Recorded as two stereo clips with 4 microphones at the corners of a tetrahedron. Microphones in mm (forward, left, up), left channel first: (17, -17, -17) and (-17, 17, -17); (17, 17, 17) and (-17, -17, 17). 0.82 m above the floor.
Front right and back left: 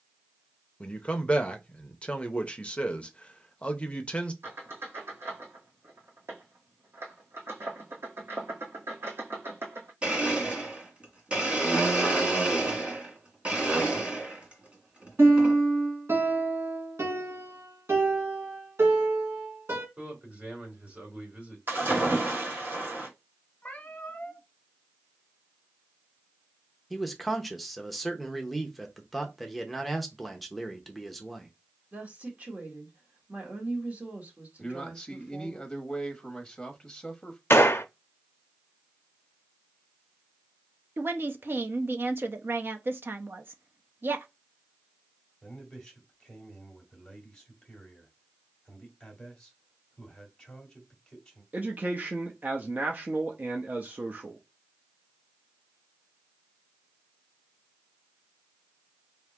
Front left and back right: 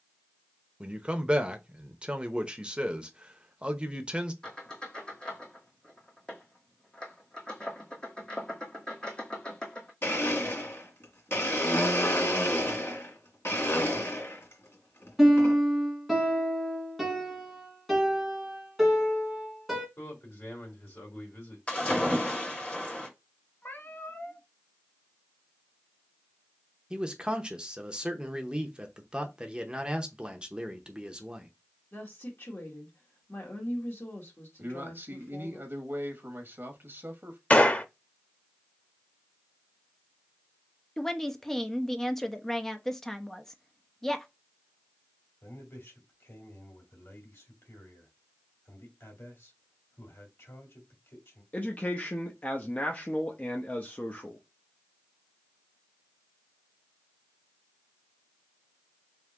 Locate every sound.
0.8 s a man speaking: 85° right, 0.6 m
4.4 s a squeak: 115° left, 1.7 m
10.0 s a blender: 75° left, 1.9 m
15.2 s a piano: 140° left, 1.4 m
20.0 s a man speaking: 80° left, 2.5 m
21.7 s a splash: 105° left, 2 m
23.6 s a cat meowing: 10° left, 1.4 m
26.9 s a man speaking: 130° right, 0.8 m
31.9 s a woman speaking: 80° left, 1.8 m
34.6 s a man speaking: 120° right, 1.0 m
37.5 s a gunshot: 10° right, 0.5 m
41.0 s a woman speaking: 125° left, 0.6 m
45.4 s a man speaking: 30° left, 1.9 m
51.5 s a man speaking: 95° left, 0.6 m